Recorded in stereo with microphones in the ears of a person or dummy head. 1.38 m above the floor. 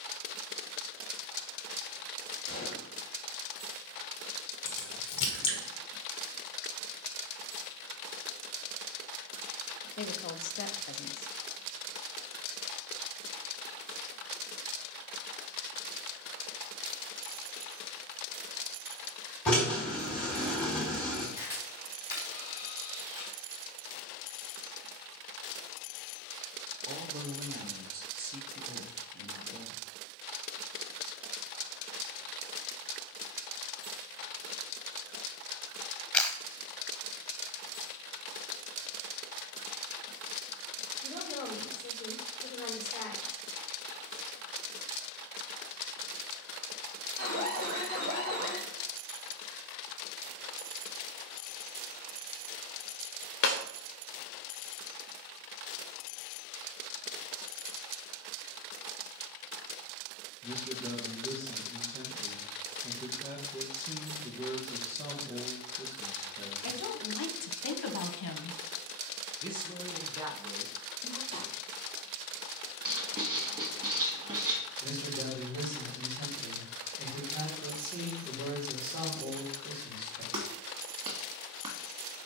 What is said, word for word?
They were called step peasants. All the living animals seek the earth in that way. You don't know, Susie, looking on the sky. Mister Dudley listened intently and could catch what seemed the words of some old Christmas tale. I don't like to think about him. This way and that way. Mister Dudley listened intently and could catch what seemed the words of some old Christmas tale.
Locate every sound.
2.5 s a gunshot: 30° left (ahead or behind), 2.5 m
4.7 s a crack: 65° left (ahead or behind), 1.4 m
10.0 s a woman speaking: 45° left (ahead or behind), 0.7 m
19.5 s a drill: 10° left (ahead or behind), 4 m
21.4 s a camera shutter: 10° right (ahead or behind), 3 m
26.9 s a man speaking: 50° right (ahead or behind), 1.3 m
36.1 s a camera shutter: 5° left (ahead or behind), 0.8 m
41.0 s a woman speaking: centre (ahead or behind), 3.5 m
47.2 s an alarm: 50° right (ahead or behind), 3 m
53.4 s breaking glass: 60° left (ahead or behind), 1.2 m
60.4 s a man speaking: 15° right (ahead or behind), 1.6 m
66.6 s a woman speaking: 75° left (ahead or behind), 1.0 m
69.4 s a man speaking: 25° right (ahead or behind), 1.2 m
71.3 s a pop: 30° right (ahead or behind), 2 m
72.8 s writing: 20° right (ahead or behind), 1.2 m
74.8 s a man speaking: 45° right (ahead or behind), 3 m
80.3 s a clap: 30° right (ahead or behind), 1.4 m